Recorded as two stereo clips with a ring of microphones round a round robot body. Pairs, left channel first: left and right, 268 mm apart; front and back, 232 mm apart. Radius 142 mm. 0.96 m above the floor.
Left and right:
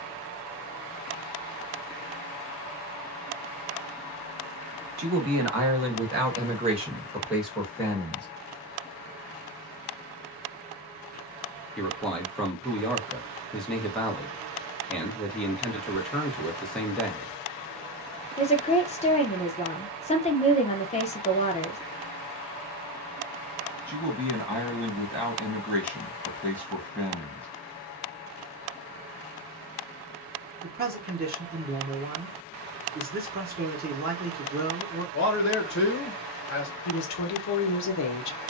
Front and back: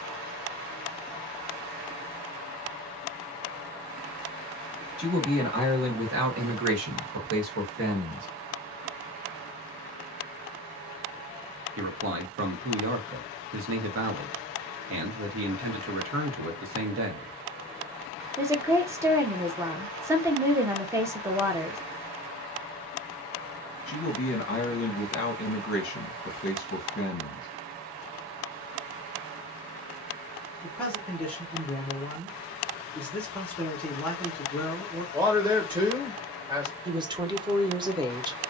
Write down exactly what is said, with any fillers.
She will be an Ireland without immigration, a place for famines. He replied from Pouillarca, his native valley, and that he intended to return to it the same day. There's a great stirring in Islam, something moving on the face of the waters. She will be an Ireland without immigration, a place for famines. The present condition a normal one? Is this prosperity likely to grow or... Water there too? Asked. He was twenty-four years of age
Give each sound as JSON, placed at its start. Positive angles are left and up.
{"t": 5.0, "sound": "a man speaking", "azimuth_deg": -120, "distance_m": 1.5}
{"t": 11.8, "sound": "a man speaking", "azimuth_deg": 175, "distance_m": 0.9}
{"t": 18.4, "sound": "a woman speaking", "azimuth_deg": 115, "distance_m": 0.7}
{"t": 23.9, "sound": "a man speaking", "azimuth_deg": -5, "distance_m": 0.9}
{"t": 30.6, "sound": "a man speaking", "azimuth_deg": -80, "distance_m": 1.0}
{"t": 35.1, "sound": "a man speaking", "azimuth_deg": 110, "distance_m": 1.1}
{"t": 36.9, "sound": "a woman speaking", "azimuth_deg": 110, "distance_m": 0.8}